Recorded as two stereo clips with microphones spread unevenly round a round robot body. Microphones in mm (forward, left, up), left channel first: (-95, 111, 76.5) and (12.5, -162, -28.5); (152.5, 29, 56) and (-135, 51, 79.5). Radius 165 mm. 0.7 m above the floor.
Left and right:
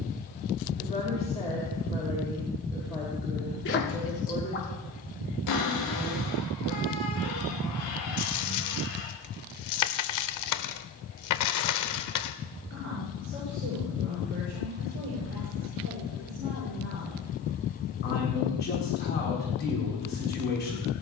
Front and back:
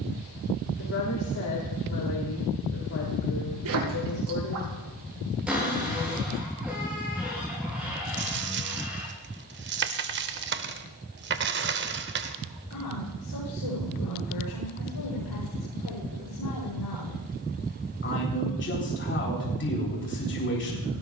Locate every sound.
0.8 s a woman speaking: 25° left, 3 m
3.6 s a splash: 160° left, 5.5 m
5.5 s a cupboard door: 90° left, 7.5 m
8.2 s a dropped coin: 125° left, 0.9 m
12.7 s a woman speaking: 5° right, 9 m
18.0 s a man speaking: 45° left, 4 m